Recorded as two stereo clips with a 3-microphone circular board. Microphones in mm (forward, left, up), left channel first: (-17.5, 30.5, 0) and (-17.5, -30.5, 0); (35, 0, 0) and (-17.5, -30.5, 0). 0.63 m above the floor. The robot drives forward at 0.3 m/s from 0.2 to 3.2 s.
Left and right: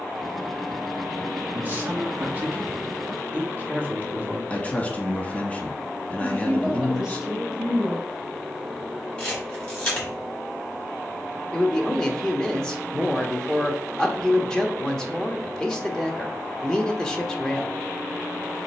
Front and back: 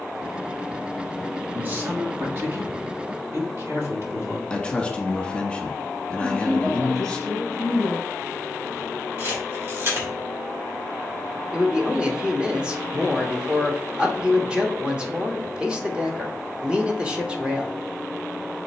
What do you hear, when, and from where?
1.5 s a man speaking: 125° right, 1.3 m; by 4.4 s 145° right, 1.6 m
4.5 s a man speaking: 70° left, 0.9 m
6.2 s a woman speaking: 170° right, 2.5 m
9.2 s a camera shutter: 160° left, 2.5 m
11.5 s a man speaking: 155° left, 0.8 m